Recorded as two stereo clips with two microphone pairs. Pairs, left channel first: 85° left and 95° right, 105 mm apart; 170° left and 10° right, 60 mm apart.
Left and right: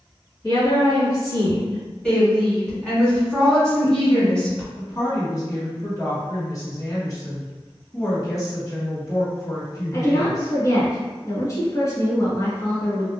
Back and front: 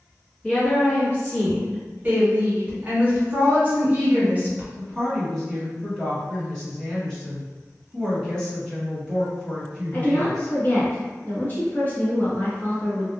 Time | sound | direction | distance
0.4 | a woman speaking | 115° left | 1.8 m
2.0 | a woman speaking | 10° left | 1.5 m
4.8 | a woman speaking | 95° left | 1.4 m
9.9 | a woman speaking | 125° left | 1.4 m